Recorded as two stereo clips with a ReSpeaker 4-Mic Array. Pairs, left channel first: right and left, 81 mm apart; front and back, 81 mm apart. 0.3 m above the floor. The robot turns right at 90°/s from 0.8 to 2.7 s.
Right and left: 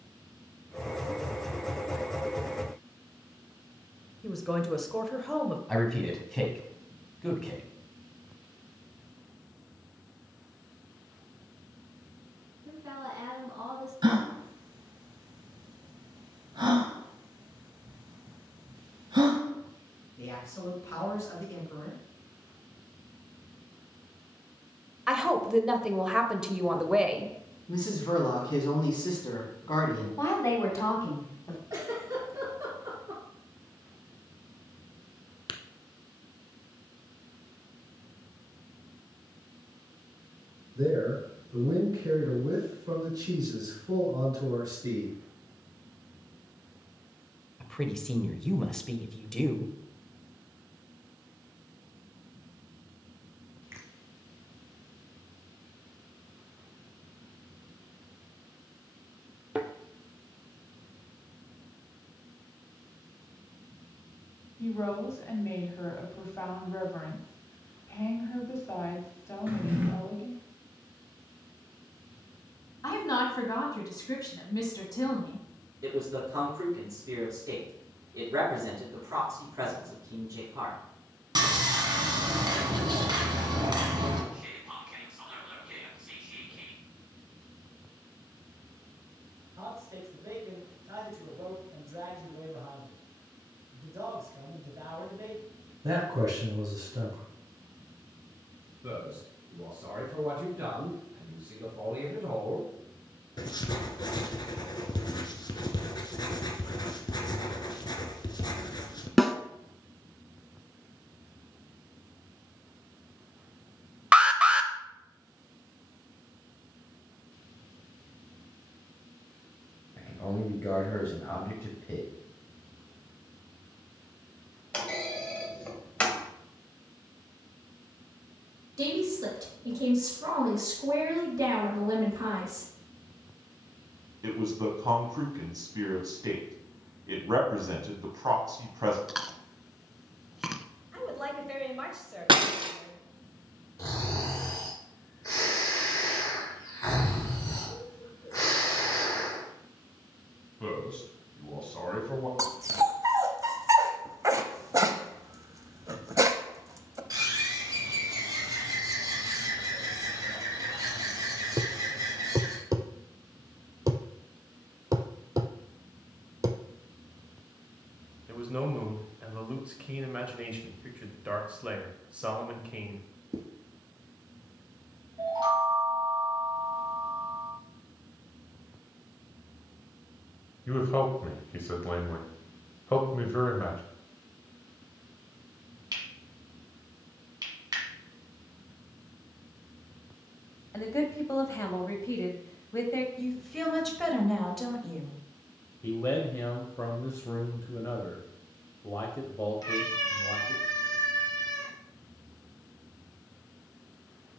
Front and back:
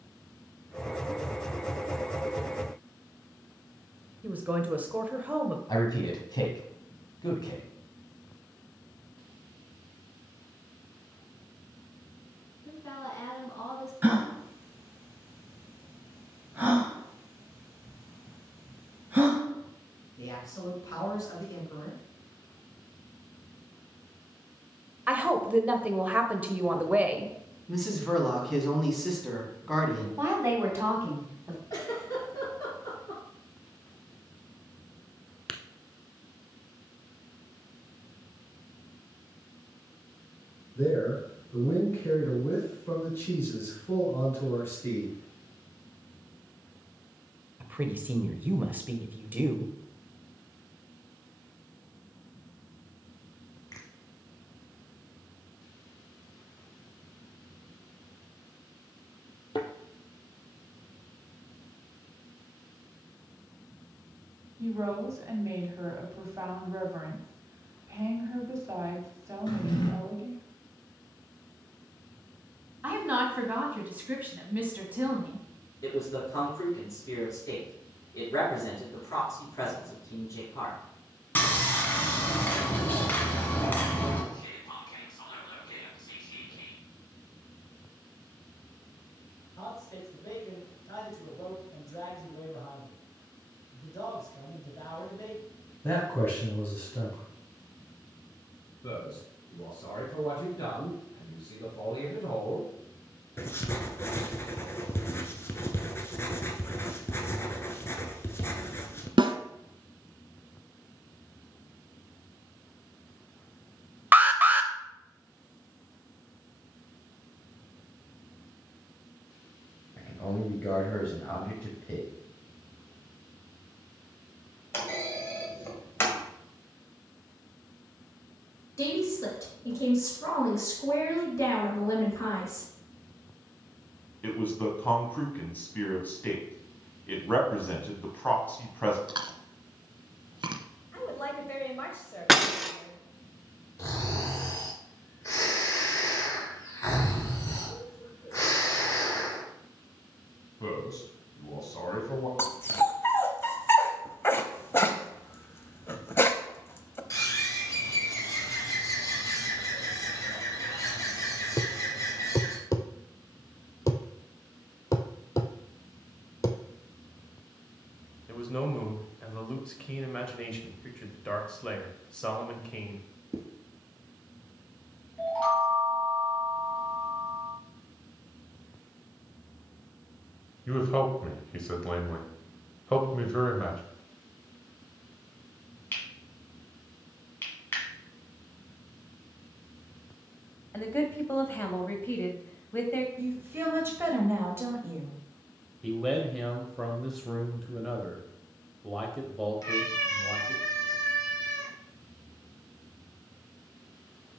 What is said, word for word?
He was going to escort her home. I repeated, cake. Good cake. You found Adam all this time. The absolute powers of the Emperor. I hope that nothing will happen to you on the way. Missus Verloc, his only sister, guardian. While they were talking. There, the wind carried a whiff from the cheeses full onto our steed. A pretty senior you must be if you do. He rose and made her a profound reverence, paying her besides so many elegant. I have not forgot your description of Mister Tilney. It was the comfort and spirit of state. It represented the proxy presence of King Jafar. Hot stakes the bacon, ties it to a rope, and drags it away behind him. The dogs come and devour the bacon. That question was a stumper. First, you are sorry for what you've done, and you see the folly of it all. I can only regard her as an object of pity. Davy slipped and came sprawling squarely down on the lemon pies. It was the Konkrookan sphere of state. It represented the proxy presence. I would like it very much, sir. First, you are sorry for what? No moon, and the lute's keen imagination pictured the dark slayer, Solomon Kane. You have helped me, he said lamely. Helped me very much. And the good people of Hamel repeated with their, "You feel much better now, don't you?" He led him from this room to another. Like it vaulted, like it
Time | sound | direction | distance
4.2 | a woman speaking | 175° right | 0.9 m
5.7 | a man speaking | 5° right | 1.7 m
12.7 | a woman speaking | 50° left | 3 m
14.0 | a gasp | 115° left | 2.5 m
20.2 | a man speaking | 35° right | 3 m
25.1 | a woman speaking | 160° left | 0.9 m
27.7 | a man speaking | 85° right | 2.5 m
30.2 | a woman speaking | 125° right | 2 m
31.7 | a giggle | 45° left | 3.5 m
35.5 | tapping | 75° right | 0.7 m
40.8 | a man speaking | 60° left | 3.5 m
47.6 | a woman speaking | 165° right | 0.9 m
53.7 | a finger snap | 35° left | 1.7 m
59.5 | a thud | 15° left | 1.0 m
64.6 | a woman speaking | 135° right | 1.8 m
69.5 | a drawer | 25° left | 1.4 m
72.8 | a woman speaking | 115° right | 1.9 m
75.8 | a man speaking | 40° left | 3.5 m
81.3 | sawing | 65° left | 1.5 m
84.3 | whispering | 15° left | 2.5 m
89.6 | a man speaking | 45° left | 4 m
95.8 | a man speaking | 60° left | 1.7 m
98.8 | a man speaking | 40° left | 2.5 m
103.4 | writing | 55° right | 1.0 m
109.2 | a snare drum | straight behind | 0.6 m
114.1 | an alarm | 150° left | 0.6 m
120.0 | a man speaking | 50° right | 1.7 m
124.7 | a clunk | 25° right | 1.7 m
128.8 | a woman speaking | 50° left | 3.5 m
134.2 | a man speaking | 65° left | 1.8 m
139.1 | chewing | 175° left | 0.6 m
140.9 | a woman speaking | 15° left | 1.6 m
142.3 | breaking glass | 95° left | 0.7 m
143.8 | snoring | 45° right | 3.5 m
150.6 | a man speaking | 15° right | 1.9 m
152.4 | a dog barking | 55° left | 0.6 m
157.1 | a bird | 50° left | 1.6 m
161.6 | a thud | 45° left | 0.6 m
168.3 | a man speaking | 55° left | 1.4 m
173.3 | a zipper | 130° left | 1.2 m
175.2 | a chime | 75° left | 2 m
180.7 | a man speaking | 65° right | 1.4 m
185.9 | cutlery clinking | 60° left | 1.7 m
190.7 | a woman speaking | 50° right | 1.2 m
193.2 | a woman speaking | 175° right | 1.6 m
195.8 | a man speaking | 85° right | 1.0 m
199.6 | a cat meowing | 45° right | 1.9 m